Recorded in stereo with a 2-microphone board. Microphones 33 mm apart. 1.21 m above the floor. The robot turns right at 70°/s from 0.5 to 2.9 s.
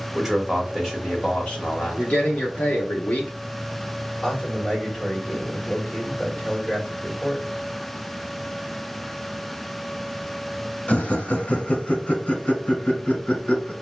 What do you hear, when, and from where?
0.1 s a man speaking: 15° right, 1.3 m; by 2.0 s 95° left, 1.3 m
2.0 s a man speaking: 35° left, 1.0 m; by 3.3 s 105° left, 1.0 m
4.2 s a man speaking: 25° left (ahead or behind), 1.9 m
10.9 s laughter: 55° left (ahead or behind), 1.4 m